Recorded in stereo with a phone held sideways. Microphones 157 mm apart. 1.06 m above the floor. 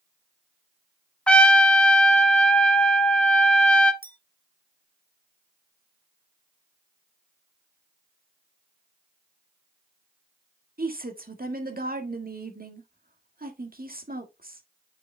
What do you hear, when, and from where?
1.3 s a trumpet: 5° left (ahead or behind), 0.8 m
4.0 s a clink: 80° right, 1.1 m
10.8 s a woman speaking: 70° right (ahead or behind), 1.8 m